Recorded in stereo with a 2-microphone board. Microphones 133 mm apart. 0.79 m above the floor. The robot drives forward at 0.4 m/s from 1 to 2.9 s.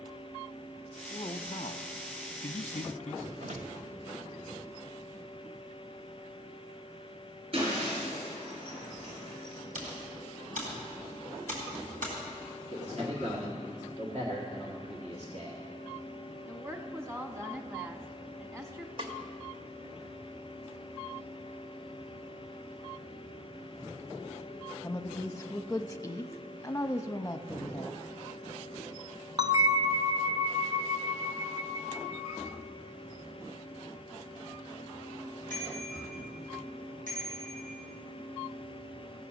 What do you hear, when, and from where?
1.1 s a man speaking: 40° left (ahead or behind), 0.8 m; by 3.3 s 55° left (ahead or behind), 0.7 m
3.4 s a whoosh: 70° right (ahead or behind), 1.2 m
7.5 s breaking glass: 50° right (ahead or behind), 6 m
9.8 s typing on a keyboard: 75° right (ahead or behind), 3.5 m
12.7 s a man speaking: 50° right (ahead or behind), 1.5 m
16.5 s a woman speaking: 20° right (ahead or behind), 1.2 m
19.0 s a snare drum: 40° right (ahead or behind), 1.2 m
24.8 s a woman speaking: 25° left (ahead or behind), 0.6 m
29.4 s a bell: 30° right (ahead or behind), 0.5 m
35.5 s a bicycle bell: 80° right, 6 m